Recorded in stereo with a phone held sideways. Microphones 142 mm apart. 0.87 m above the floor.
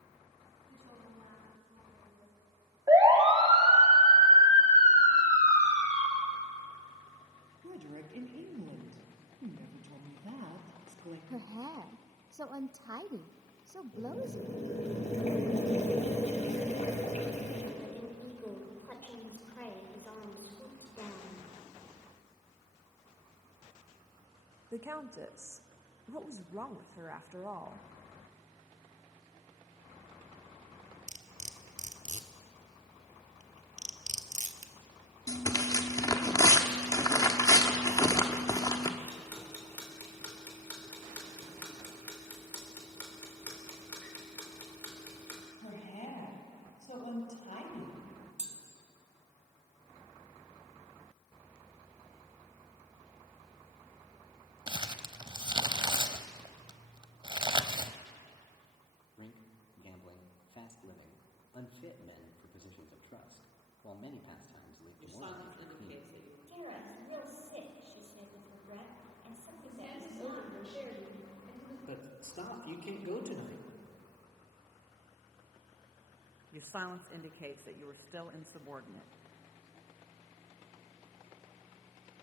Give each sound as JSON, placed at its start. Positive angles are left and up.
{"t": 0.7, "sound": "a woman speaking", "side_deg": -45, "distance_m": 8.5}
{"t": 2.9, "sound": "a siren", "side_deg": -25, "distance_m": 3.0}
{"t": 7.6, "sound": "a woman speaking", "side_deg": -55, "distance_m": 1.5}
{"t": 11.3, "sound": "a woman speaking", "side_deg": -25, "distance_m": 0.6}
{"t": 13.9, "sound": "boiling", "side_deg": 55, "distance_m": 4.5}
{"t": 17.8, "sound": "a woman speaking", "side_deg": 10, "distance_m": 3.5}
{"t": 24.7, "sound": "a woman speaking", "side_deg": -15, "distance_m": 0.7}
{"t": 31.1, "sound": "cutlery clinking", "side_deg": -60, "distance_m": 1.1}
{"t": 35.3, "sound": "tearing paper", "side_deg": 25, "distance_m": 1.3}
{"t": 39.0, "sound": "ticking", "side_deg": 15, "distance_m": 3.5}
{"t": 45.6, "sound": "a woman speaking", "side_deg": 60, "distance_m": 5.5}
{"t": 48.4, "sound": "tapping", "side_deg": -50, "distance_m": 3.0}
{"t": 54.7, "sound": "crumpling", "side_deg": -35, "distance_m": 0.9}
{"t": 59.2, "sound": "a man speaking", "side_deg": 40, "distance_m": 1.7}
{"t": 65.0, "sound": "a woman speaking", "side_deg": -50, "distance_m": 3.0}
{"t": 66.5, "sound": "a woman speaking", "side_deg": -45, "distance_m": 4.5}
{"t": 69.6, "sound": "a woman speaking", "side_deg": 0, "distance_m": 3.5}
{"t": 71.9, "sound": "a man speaking", "side_deg": 70, "distance_m": 2.5}
{"t": 76.5, "sound": "a woman speaking", "side_deg": -15, "distance_m": 0.7}